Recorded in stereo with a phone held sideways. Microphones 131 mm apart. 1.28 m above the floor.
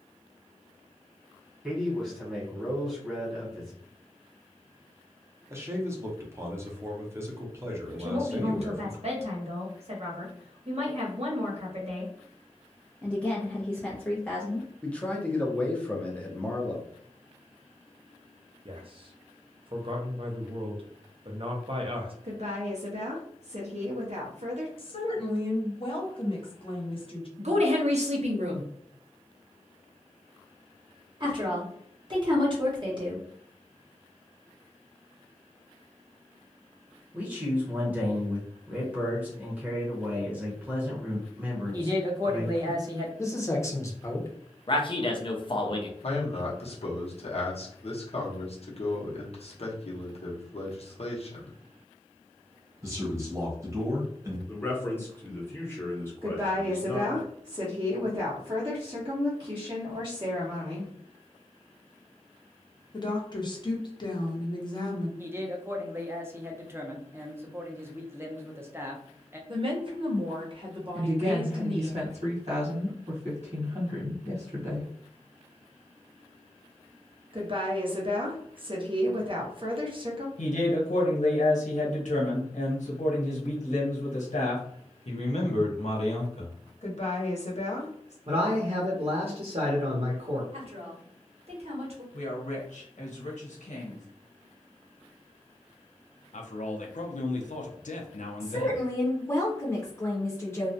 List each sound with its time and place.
1.6 s a man speaking: 5° right (ahead or behind), 1.0 m
5.5 s a man speaking: 20° right (ahead or behind), 0.6 m
8.0 s a woman speaking: 60° right (ahead or behind), 0.8 m
13.0 s a woman speaking: 10° left (ahead or behind), 0.6 m
14.8 s a man speaking: 10° left (ahead or behind), 0.6 m
18.6 s a man speaking: 45° right (ahead or behind), 0.6 m
22.2 s a woman speaking: 65° right (ahead or behind), 0.5 m
24.8 s a woman speaking: 50° left (ahead or behind), 0.8 m
27.4 s a woman speaking: 65° right (ahead or behind), 0.7 m
31.2 s a woman speaking: 40° right (ahead or behind), 0.7 m
37.1 s a man speaking: 10° right (ahead or behind), 0.8 m
41.7 s a man speaking: 30° right (ahead or behind), 0.7 m
43.2 s a man speaking: 25° left (ahead or behind), 0.6 m
44.7 s a man speaking: 45° left (ahead or behind), 0.6 m
46.0 s a man speaking: 55° left (ahead or behind), 0.8 m
52.8 s a man speaking: 25° right (ahead or behind), 1.1 m
54.5 s a man speaking: 20° left (ahead or behind), 0.9 m
56.2 s a woman speaking: 35° right (ahead or behind), 0.6 m
62.9 s a woman speaking: 40° left (ahead or behind), 0.8 m
65.2 s a man speaking: 20° right (ahead or behind), 0.5 m
69.5 s a woman speaking: 45° right (ahead or behind), 0.8 m
70.9 s a woman speaking: 60° right (ahead or behind), 1.0 m
77.3 s a woman speaking: 45° right (ahead or behind), 0.7 m
80.4 s a man speaking: 85° left, 1.1 m
85.0 s a man speaking: 65° left (ahead or behind), 0.8 m
86.8 s a woman speaking: 65° left (ahead or behind), 0.9 m
88.3 s a man speaking: 50° right (ahead or behind), 0.7 m
90.5 s a woman speaking: 55° right (ahead or behind), 0.9 m
92.1 s a woman speaking: 80° left, 1.1 m
96.3 s a man speaking: 85° left, 0.5 m
98.4 s a woman speaking: 20° left (ahead or behind), 0.6 m